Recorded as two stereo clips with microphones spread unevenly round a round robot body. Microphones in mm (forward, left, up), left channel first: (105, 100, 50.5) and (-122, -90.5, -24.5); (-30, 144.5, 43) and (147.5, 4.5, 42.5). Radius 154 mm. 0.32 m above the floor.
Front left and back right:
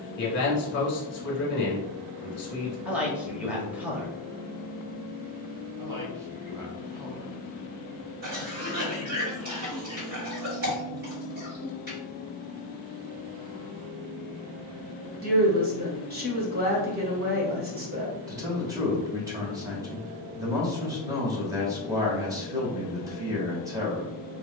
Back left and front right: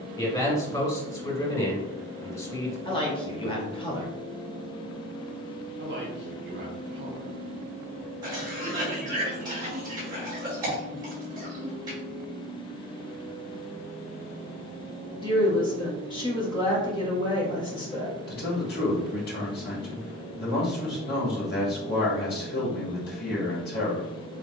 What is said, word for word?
The advanced posts were driven in, and the Swede... I like you, you have color. I like you, you have color. Dear Elizabeth, she was glad to get away, I suspect. To tell the truth, returned Sancho, the monstrous nose of that squire has filled me with fear and terror.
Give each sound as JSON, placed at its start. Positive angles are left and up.
{"t": 0.2, "sound": "a man speaking", "azimuth_deg": 95, "distance_m": 1.8}
{"t": 2.9, "sound": "a man speaking", "azimuth_deg": 175, "distance_m": 1.0}
{"t": 5.8, "sound": "a man speaking", "azimuth_deg": -70, "distance_m": 1.7}
{"t": 8.2, "sound": "a cough", "azimuth_deg": -110, "distance_m": 2.0}
{"t": 15.2, "sound": "a woman speaking", "azimuth_deg": -155, "distance_m": 1.5}
{"t": 18.3, "sound": "a man speaking", "azimuth_deg": 160, "distance_m": 1.6}